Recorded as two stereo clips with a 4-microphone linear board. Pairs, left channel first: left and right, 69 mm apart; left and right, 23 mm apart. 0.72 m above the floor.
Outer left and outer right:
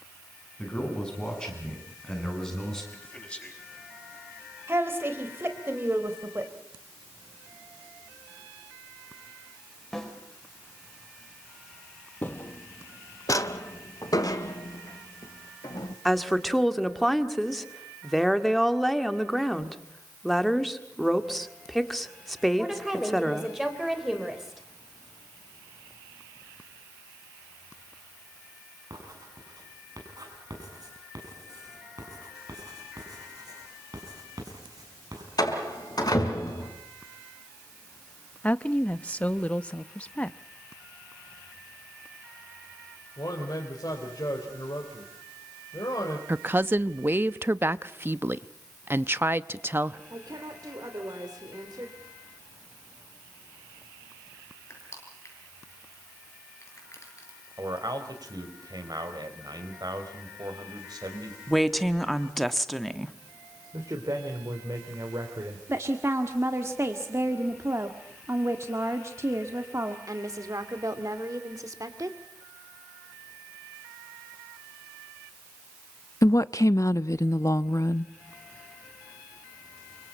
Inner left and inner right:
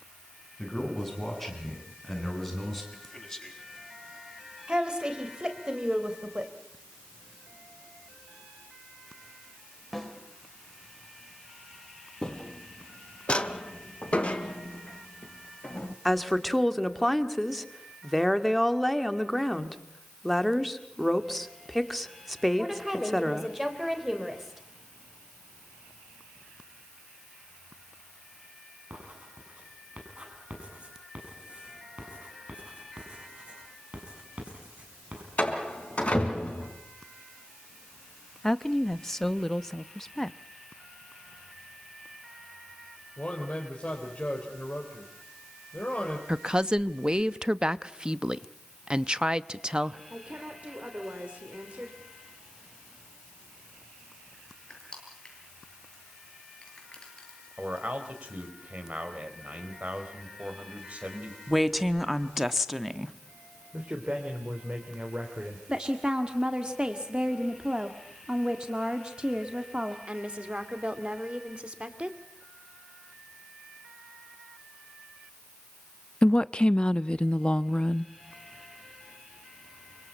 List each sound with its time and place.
0.6 s a man speaking: 15° left (ahead or behind), 7.5 m; by 2.8 s 5° left (ahead or behind), 8.5 m
2.9 s a man speaking: 15° left (ahead or behind), 6.5 m
4.7 s a woman speaking: 35° right (ahead or behind), 3 m
9.9 s a snare drum: 5° left (ahead or behind), 3.5 m
12.2 s footsteps: 30° left (ahead or behind), 0.8 m; by 15.9 s 75° left (ahead or behind), 2.5 m
16.1 s a woman speaking: centre (ahead or behind), 1.6 m
22.6 s a woman speaking: 5° right (ahead or behind), 3.5 m
28.9 s writing: 65° right (ahead or behind), 7.5 m
35.4 s a door slam: 75° left (ahead or behind), 4.5 m
38.4 s a woman speaking: 20° left (ahead or behind), 0.8 m
43.2 s a man speaking: 65° left (ahead or behind), 3.5 m
46.3 s a woman speaking: 35° right (ahead or behind), 0.6 m
50.1 s a woman speaking: 70° right (ahead or behind), 3 m
54.7 s crushing: 45° left (ahead or behind), 7.5 m
57.6 s a man speaking: 75° right (ahead or behind), 4.5 m
61.5 s a woman speaking: centre (ahead or behind), 1.1 m
63.7 s a man speaking: 65° right (ahead or behind), 3 m
65.7 s a woman speaking: 45° right (ahead or behind), 1.6 m
70.1 s a woman speaking: 55° right (ahead or behind), 2.5 m
76.2 s a woman speaking: 50° left (ahead or behind), 0.6 m